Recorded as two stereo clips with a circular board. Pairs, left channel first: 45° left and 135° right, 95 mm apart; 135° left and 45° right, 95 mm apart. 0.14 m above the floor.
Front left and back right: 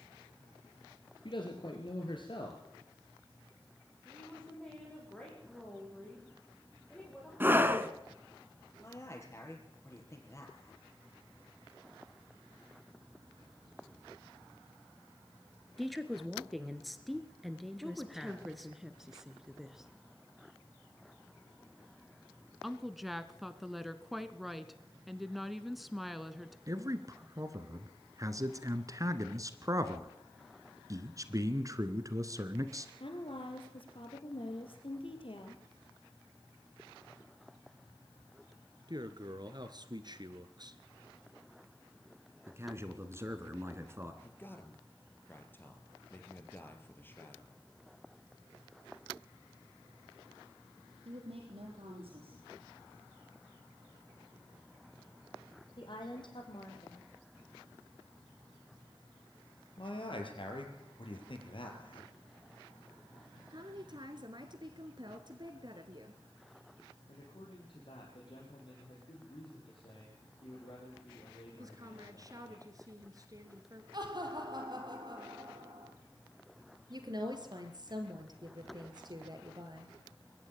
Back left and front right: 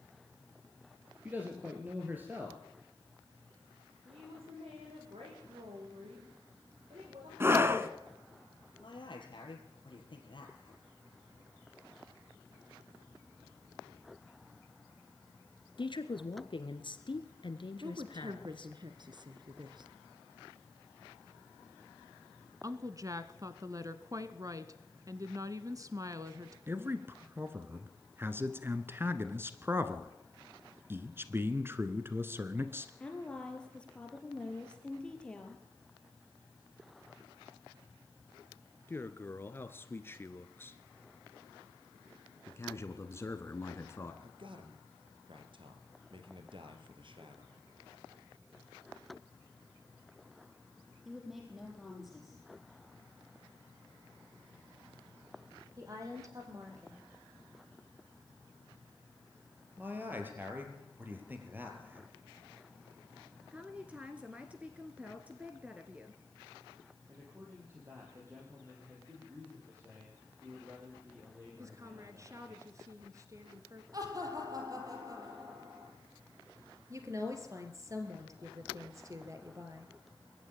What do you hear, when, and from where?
1.2 s a man speaking: 25° left, 3 m
4.0 s a woman speaking: 35° right, 9 m
7.4 s a scream: 85° right, 1.4 m
8.8 s a man speaking: 105° left, 5 m
15.8 s a woman speaking: 135° left, 2.0 m
17.8 s a woman speaking: 50° right, 1.7 m
22.6 s a woman speaking: 45° right, 1.2 m
26.7 s a man speaking: 100° right, 1.6 m
33.0 s a woman speaking: 55° left, 3 m
38.9 s a man speaking: 165° right, 1.8 m
42.5 s a man speaking: straight behind, 2 m
44.2 s a man speaking: 20° right, 3 m
51.0 s a woman speaking: 130° right, 5.5 m
55.8 s a woman speaking: 10° left, 5.5 m
59.8 s a man speaking: 25° left, 4.5 m
63.5 s a woman speaking: 120° right, 1.8 m
67.1 s a man speaking: 20° left, 5 m
71.6 s a woman speaking: 95° right, 2 m
73.9 s laughter: 95° right, 4 m
76.9 s a woman speaking: 95° right, 3.5 m